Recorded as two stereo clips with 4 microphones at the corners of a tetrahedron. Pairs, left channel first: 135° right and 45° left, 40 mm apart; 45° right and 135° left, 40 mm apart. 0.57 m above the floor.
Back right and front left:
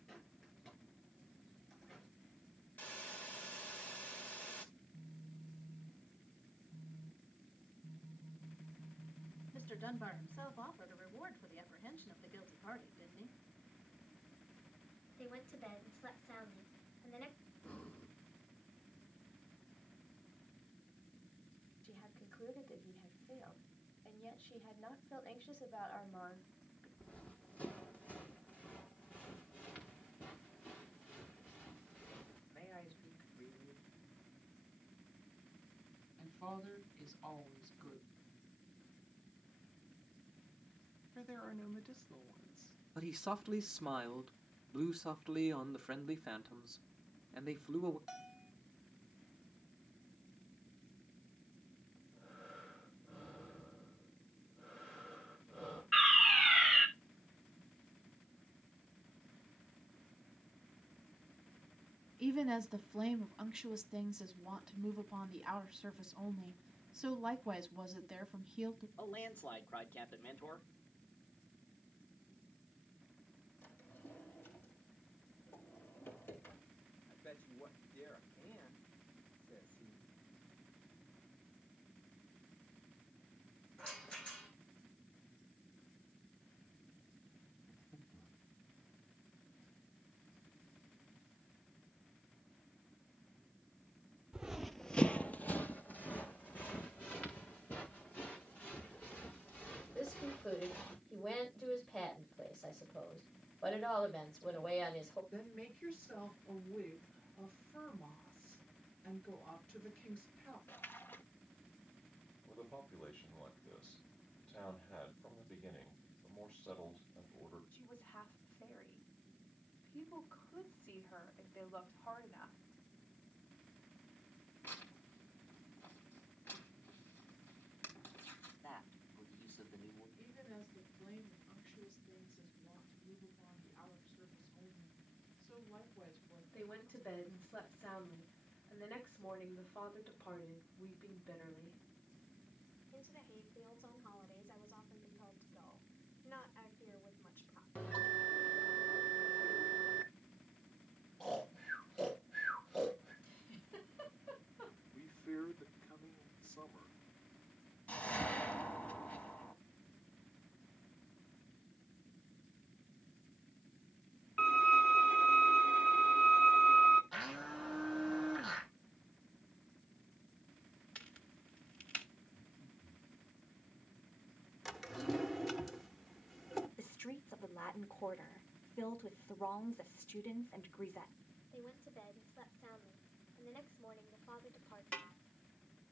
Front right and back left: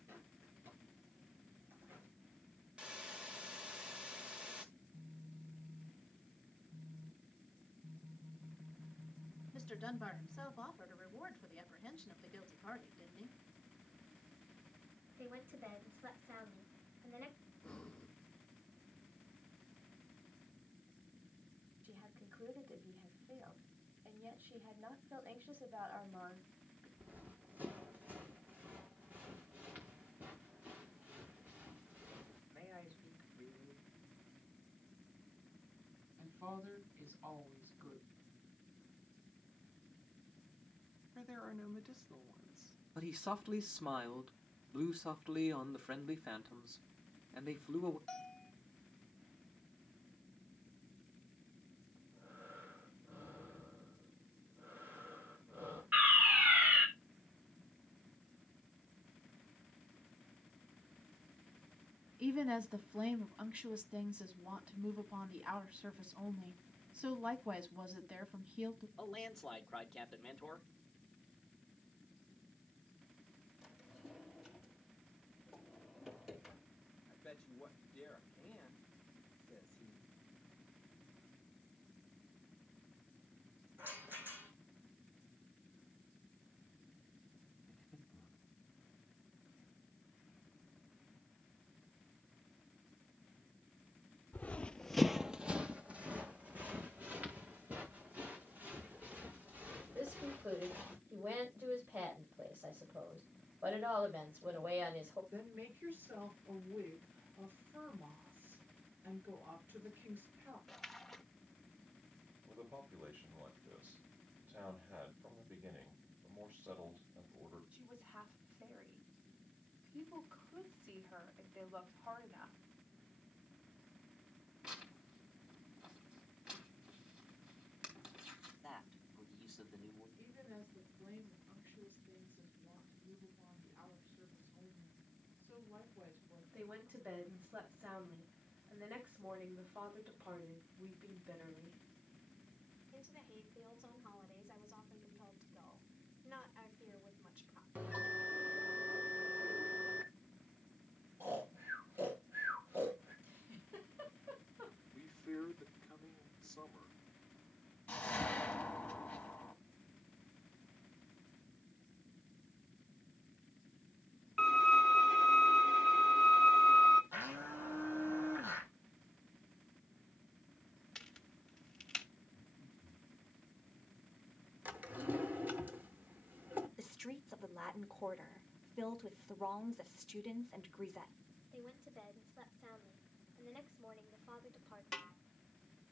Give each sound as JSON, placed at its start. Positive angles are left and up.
{"t": 0.1, "sound": "a bird", "azimuth_deg": 150, "distance_m": 9.0}
{"t": 2.8, "sound": "a hiss", "azimuth_deg": -165, "distance_m": 1.9}
{"t": 4.8, "sound": "a phone buzzing", "azimuth_deg": 150, "distance_m": 1.9}
{"t": 9.5, "sound": "a woman speaking", "azimuth_deg": -105, "distance_m": 2.5}
{"t": 15.2, "sound": "a woman speaking", "azimuth_deg": 160, "distance_m": 5.0}
{"t": 17.4, "sound": "breathing", "azimuth_deg": -90, "distance_m": 1.8}
{"t": 21.8, "sound": "a woman speaking", "azimuth_deg": 175, "distance_m": 2.5}
{"t": 27.0, "sound": "running footsteps", "azimuth_deg": 170, "distance_m": 1.3}
{"t": 32.5, "sound": "a man speaking", "azimuth_deg": 180, "distance_m": 4.5}
{"t": 36.2, "sound": "a woman speaking", "azimuth_deg": 155, "distance_m": 4.5}
{"t": 41.1, "sound": "a woman speaking", "azimuth_deg": -160, "distance_m": 1.2}
{"t": 43.0, "sound": "a man speaking", "azimuth_deg": 115, "distance_m": 1.3}
{"t": 48.1, "sound": "a bell", "azimuth_deg": -20, "distance_m": 0.8}
{"t": 52.0, "sound": "breathing", "azimuth_deg": 165, "distance_m": 4.5}
{"t": 55.9, "sound": "a fire alarm", "azimuth_deg": 150, "distance_m": 2.5}
{"t": 62.2, "sound": "a woman speaking", "azimuth_deg": 115, "distance_m": 1.3}
{"t": 69.0, "sound": "a man speaking", "azimuth_deg": -125, "distance_m": 1.5}
{"t": 73.6, "sound": "a drawer", "azimuth_deg": -145, "distance_m": 3.5}
{"t": 77.1, "sound": "a man speaking", "azimuth_deg": -115, "distance_m": 2.0}
{"t": 83.8, "sound": "a rattle", "azimuth_deg": 165, "distance_m": 9.5}
{"t": 87.7, "sound": "breathing", "azimuth_deg": -135, "distance_m": 3.0}
{"t": 94.3, "sound": "running footsteps", "azimuth_deg": -20, "distance_m": 0.8}
{"t": 100.0, "sound": "a woman speaking", "azimuth_deg": 160, "distance_m": 2.5}
{"t": 105.3, "sound": "a woman speaking", "azimuth_deg": 170, "distance_m": 8.5}
{"t": 110.7, "sound": "a splash", "azimuth_deg": -130, "distance_m": 0.8}
{"t": 112.4, "sound": "a man speaking", "azimuth_deg": 165, "distance_m": 2.5}
{"t": 117.7, "sound": "a woman speaking", "azimuth_deg": -170, "distance_m": 3.5}
{"t": 124.6, "sound": "tearing paper", "azimuth_deg": -155, "distance_m": 3.5}
{"t": 128.6, "sound": "a man speaking", "azimuth_deg": -140, "distance_m": 3.5}
{"t": 130.2, "sound": "a woman speaking", "azimuth_deg": 165, "distance_m": 8.5}
{"t": 136.5, "sound": "a woman speaking", "azimuth_deg": 180, "distance_m": 2.5}
{"t": 142.9, "sound": "a woman speaking", "azimuth_deg": -155, "distance_m": 4.0}
{"t": 147.8, "sound": "a bell", "azimuth_deg": 180, "distance_m": 2.5}
{"t": 151.2, "sound": "snoring", "azimuth_deg": 145, "distance_m": 8.0}
{"t": 153.2, "sound": "a giggle", "azimuth_deg": 175, "distance_m": 5.5}
{"t": 154.9, "sound": "a man speaking", "azimuth_deg": -115, "distance_m": 1.3}
{"t": 157.9, "sound": "a whoosh", "azimuth_deg": -90, "distance_m": 1.3}
{"t": 164.4, "sound": "a violin", "azimuth_deg": -120, "distance_m": 1.3}
{"t": 167.1, "sound": "a blender", "azimuth_deg": 145, "distance_m": 5.5}
{"t": 170.9, "sound": "a crack", "azimuth_deg": -110, "distance_m": 1.6}
{"t": 172.3, "sound": "breathing", "azimuth_deg": -170, "distance_m": 5.0}
{"t": 174.7, "sound": "a drawer", "azimuth_deg": 135, "distance_m": 0.8}
{"t": 176.8, "sound": "a woman speaking", "azimuth_deg": -140, "distance_m": 1.7}
{"t": 181.5, "sound": "a woman speaking", "azimuth_deg": -150, "distance_m": 3.0}
{"t": 184.9, "sound": "a snare drum", "azimuth_deg": -130, "distance_m": 1.6}